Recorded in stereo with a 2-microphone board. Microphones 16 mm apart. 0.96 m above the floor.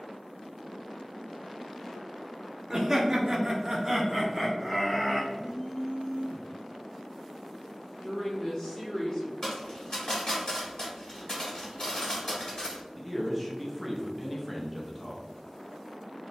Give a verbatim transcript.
During this series of ears should be free from any fringe at the top.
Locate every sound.
2.7 s laughter: 25° right (ahead or behind), 0.9 m; by 5.2 s centre (ahead or behind), 1.3 m
5.3 s a phone buzzing: 20° right (ahead or behind), 1.2 m
8.0 s a woman speaking: 45° left (ahead or behind), 1.7 m
9.4 s a dropped coin: 35° left (ahead or behind), 1.8 m
13.0 s a man speaking: 5° left (ahead or behind), 0.7 m